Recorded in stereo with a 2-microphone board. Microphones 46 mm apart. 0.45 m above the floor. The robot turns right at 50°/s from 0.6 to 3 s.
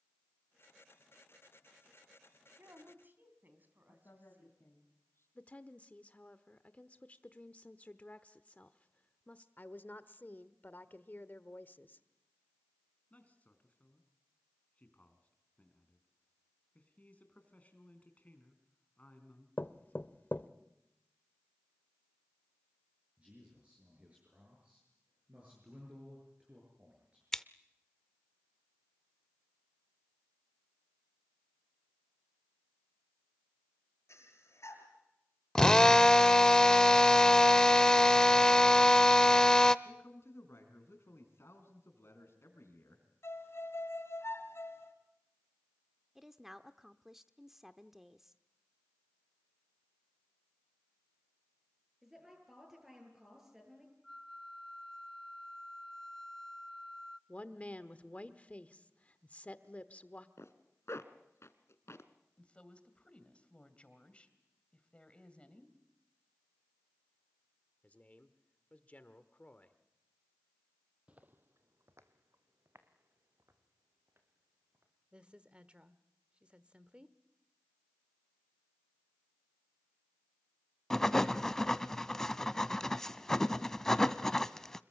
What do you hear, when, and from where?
2.6 s a woman speaking: 60° right (ahead or behind), 4 m; by 4.5 s 40° right (ahead or behind), 4 m
3.9 s a woman speaking: 65° left (ahead or behind), 4 m
5.3 s a woman speaking: 30° left (ahead or behind), 0.9 m
9.6 s a woman speaking: 45° left (ahead or behind), 1.2 m
13.1 s a man speaking: 35° left (ahead or behind), 4 m
19.6 s knocking: 45° left (ahead or behind), 0.9 m
23.2 s a man speaking: 25° right (ahead or behind), 7.5 m
27.3 s scissors: 10° left (ahead or behind), 0.6 m
34.1 s breathing: 80° left, 5.5 m
35.5 s a drill: 15° left (ahead or behind), 0.6 m
39.9 s a man speaking: 65° left (ahead or behind), 5.5 m
43.2 s a violin: 70° left (ahead or behind), 2.5 m
46.1 s a woman speaking: 5° right (ahead or behind), 0.8 m
52.0 s a woman speaking: 10° right (ahead or behind), 9 m
54.0 s a flute: 10° left (ahead or behind), 0.5 m
57.3 s a woman speaking: 30° left (ahead or behind), 1.2 m
60.4 s a zipper: 85° left, 1.4 m
62.4 s a woman speaking: 25° left (ahead or behind), 2.5 m
67.8 s a man speaking: 35° left (ahead or behind), 1.4 m
71.1 s footsteps: 30° right (ahead or behind), 0.9 m; by 74.9 s 60° right (ahead or behind), 5 m
75.1 s a woman speaking: 25° right (ahead or behind), 1.3 m
80.9 s writing: 10° left (ahead or behind), 0.6 m